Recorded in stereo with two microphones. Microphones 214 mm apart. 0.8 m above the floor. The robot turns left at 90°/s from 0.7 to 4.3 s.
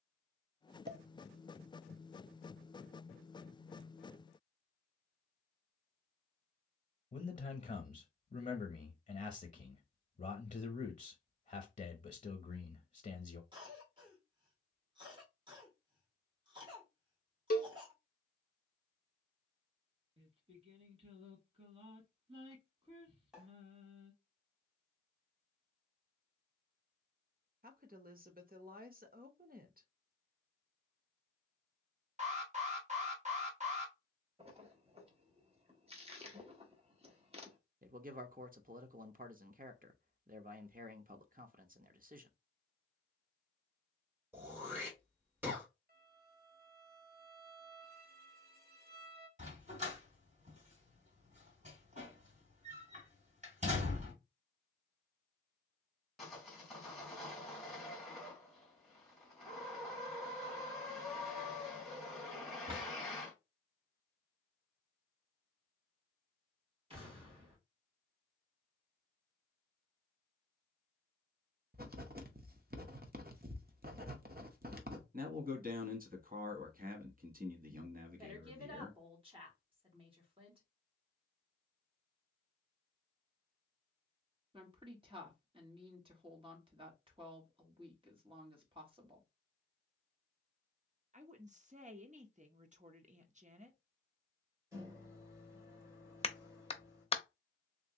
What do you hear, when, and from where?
0.9 s a pop: 50° right (ahead or behind), 0.6 m; by 1.0 s 45° right (ahead or behind), 0.6 m
7.1 s a man speaking: 35° left (ahead or behind), 0.7 m
13.5 s a cough: 20° right (ahead or behind), 1.9 m
17.5 s a cowbell: 45° left (ahead or behind), 0.6 m
20.2 s singing: 25° right (ahead or behind), 1.6 m
23.3 s a pop: centre (ahead or behind), 2.0 m
27.6 s a woman speaking: 40° right (ahead or behind), 0.7 m
32.2 s an alarm: 30° right (ahead or behind), 1.3 m
34.4 s a splash: 25° right (ahead or behind), 0.9 m
37.8 s a man speaking: 40° right (ahead or behind), 0.5 m
44.3 s throat clearing: 10° right (ahead or behind), 2.5 m
45.9 s a violin: 45° right (ahead or behind), 0.8 m
49.4 s a dog barking: 30° right (ahead or behind), 2.5 m
56.2 s sawing: centre (ahead or behind), 2 m
62.7 s a drawer: 25° right (ahead or behind), 2.5 m
66.9 s an explosion: 25° right (ahead or behind), 2 m
71.7 s writing: 45° right (ahead or behind), 0.7 m
75.1 s a man speaking: 40° right (ahead or behind), 0.9 m
78.2 s a woman speaking: 25° right (ahead or behind), 1.9 m
84.5 s a woman speaking: 25° right (ahead or behind), 1.3 m
91.1 s a woman speaking: 35° right (ahead or behind), 0.7 m
94.7 s a microwave: 15° right (ahead or behind), 2.5 m
96.2 s a clap: 25° left (ahead or behind), 0.5 m